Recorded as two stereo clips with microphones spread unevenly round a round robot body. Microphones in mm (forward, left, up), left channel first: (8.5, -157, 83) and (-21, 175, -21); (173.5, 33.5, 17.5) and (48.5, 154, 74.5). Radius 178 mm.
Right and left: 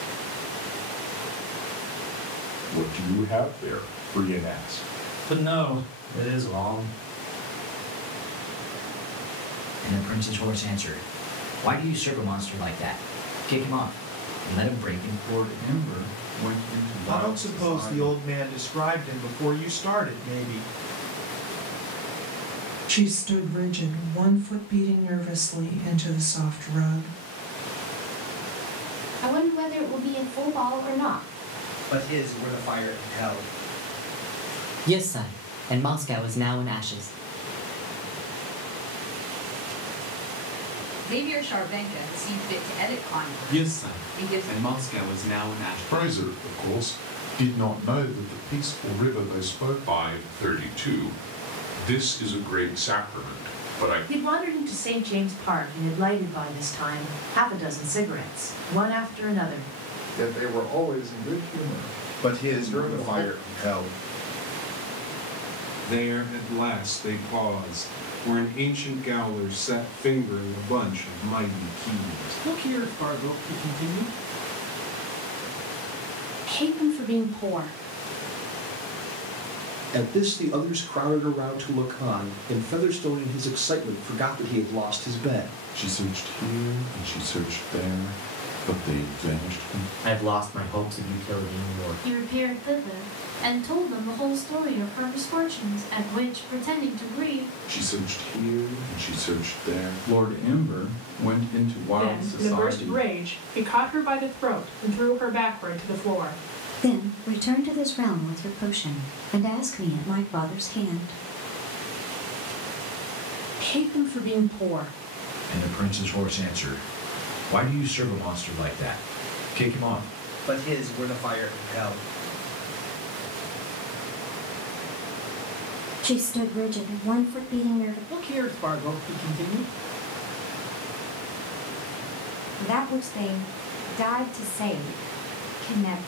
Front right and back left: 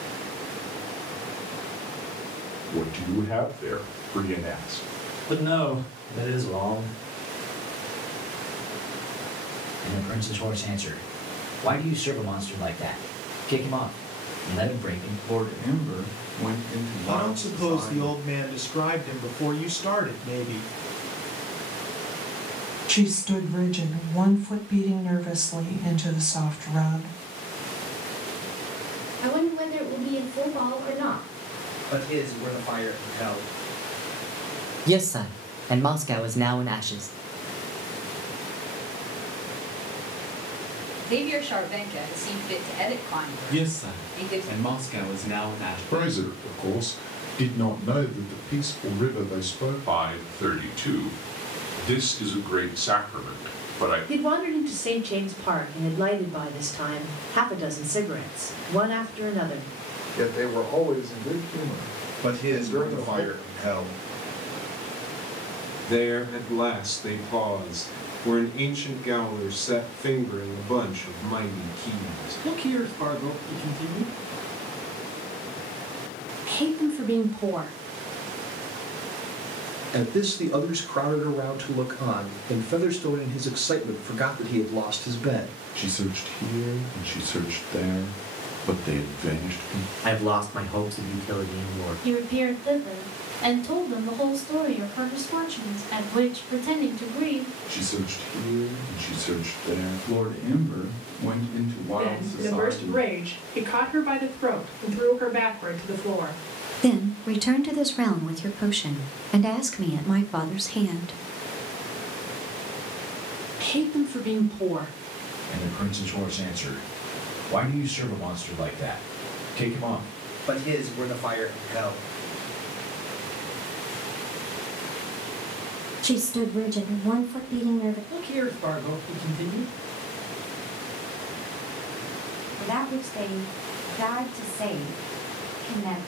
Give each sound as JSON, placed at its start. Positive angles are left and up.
{"t": 2.7, "sound": "a man speaking", "azimuth_deg": 5, "distance_m": 1.4}
{"t": 5.3, "sound": "a man speaking", "azimuth_deg": 15, "distance_m": 1.5}
{"t": 9.8, "sound": "a man speaking", "azimuth_deg": -70, "distance_m": 0.8}
{"t": 15.2, "sound": "a man speaking", "azimuth_deg": 35, "distance_m": 1.4}
{"t": 17.1, "sound": "a man speaking", "azimuth_deg": 0, "distance_m": 1.5}
{"t": 22.9, "sound": "a woman speaking", "azimuth_deg": 40, "distance_m": 1.4}
{"t": 29.2, "sound": "a woman speaking", "azimuth_deg": 95, "distance_m": 1.4}
{"t": 31.9, "sound": "a man speaking", "azimuth_deg": -120, "distance_m": 1.1}
{"t": 34.9, "sound": "a man speaking", "azimuth_deg": 45, "distance_m": 0.7}
{"t": 41.0, "sound": "a woman speaking", "azimuth_deg": 75, "distance_m": 1.7}
{"t": 43.5, "sound": "a man speaking", "azimuth_deg": 170, "distance_m": 1.8}
{"t": 45.9, "sound": "a man speaking", "azimuth_deg": -45, "distance_m": 0.9}
{"t": 49.9, "sound": "a man speaking", "azimuth_deg": 65, "distance_m": 1.6}
{"t": 54.1, "sound": "a woman speaking", "azimuth_deg": 75, "distance_m": 1.3}
{"t": 60.1, "sound": "a man speaking", "azimuth_deg": 10, "distance_m": 1.4}
{"t": 62.2, "sound": "a man speaking", "azimuth_deg": 175, "distance_m": 0.7}
{"t": 65.8, "sound": "a man speaking", "azimuth_deg": -5, "distance_m": 1.7}
{"t": 72.4, "sound": "a man speaking", "azimuth_deg": 70, "distance_m": 1.9}
{"t": 76.5, "sound": "a woman speaking", "azimuth_deg": 35, "distance_m": 0.9}
{"t": 79.9, "sound": "a man speaking", "azimuth_deg": 125, "distance_m": 0.8}
{"t": 85.8, "sound": "a man speaking", "azimuth_deg": 10, "distance_m": 0.6}
{"t": 90.0, "sound": "a man speaking", "azimuth_deg": 35, "distance_m": 1.3}
{"t": 92.0, "sound": "a woman speaking", "azimuth_deg": 75, "distance_m": 1.8}
{"t": 97.7, "sound": "a man speaking", "azimuth_deg": 175, "distance_m": 1.1}
{"t": 100.1, "sound": "a man speaking", "azimuth_deg": -125, "distance_m": 0.7}
{"t": 102.0, "sound": "a woman speaking", "azimuth_deg": 80, "distance_m": 1.6}
{"t": 106.8, "sound": "a woman speaking", "azimuth_deg": 15, "distance_m": 0.7}
{"t": 113.6, "sound": "a woman speaking", "azimuth_deg": 60, "distance_m": 1.4}
{"t": 115.5, "sound": "a man speaking", "azimuth_deg": -140, "distance_m": 1.0}
{"t": 120.5, "sound": "a man speaking", "azimuth_deg": 35, "distance_m": 1.3}
{"t": 126.0, "sound": "a woman speaking", "azimuth_deg": 45, "distance_m": 0.8}
{"t": 128.1, "sound": "a man speaking", "azimuth_deg": 160, "distance_m": 0.9}
{"t": 132.6, "sound": "a woman speaking", "azimuth_deg": -95, "distance_m": 0.7}